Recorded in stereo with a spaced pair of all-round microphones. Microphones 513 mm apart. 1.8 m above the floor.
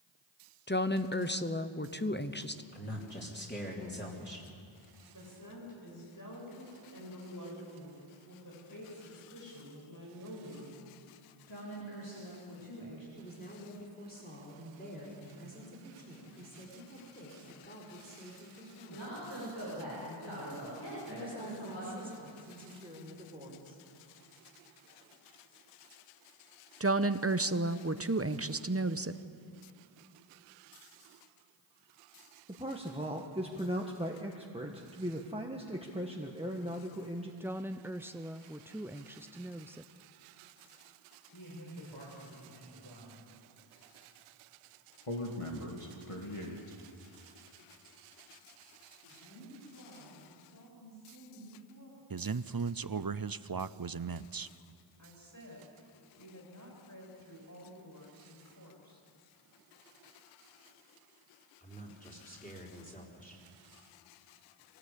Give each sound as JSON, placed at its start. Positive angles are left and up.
{"t": 0.7, "sound": "a woman speaking", "side_deg": 20, "distance_m": 0.9}
{"t": 2.7, "sound": "a man speaking", "side_deg": 20, "distance_m": 3.0}
{"t": 5.1, "sound": "a woman speaking", "side_deg": 40, "distance_m": 8.5}
{"t": 11.5, "sound": "a woman speaking", "side_deg": 55, "distance_m": 5.0}
{"t": 13.2, "sound": "a woman speaking", "side_deg": 15, "distance_m": 4.5}
{"t": 18.9, "sound": "a woman speaking", "side_deg": 45, "distance_m": 7.5}
{"t": 21.1, "sound": "a woman speaking", "side_deg": -10, "distance_m": 5.5}
{"t": 26.8, "sound": "a woman speaking", "side_deg": -25, "distance_m": 0.8}
{"t": 32.5, "sound": "a man speaking", "side_deg": -10, "distance_m": 1.4}
{"t": 37.4, "sound": "a woman speaking", "side_deg": -5, "distance_m": 0.5}
{"t": 41.3, "sound": "a man speaking", "side_deg": 50, "distance_m": 6.0}
{"t": 45.1, "sound": "a man speaking", "side_deg": 80, "distance_m": 2.0}
{"t": 49.0, "sound": "a woman speaking", "side_deg": 35, "distance_m": 6.0}
{"t": 52.1, "sound": "a man speaking", "side_deg": -45, "distance_m": 0.6}
{"t": 55.0, "sound": "a woman speaking", "side_deg": 35, "distance_m": 6.0}
{"t": 61.6, "sound": "a man speaking", "side_deg": 15, "distance_m": 3.5}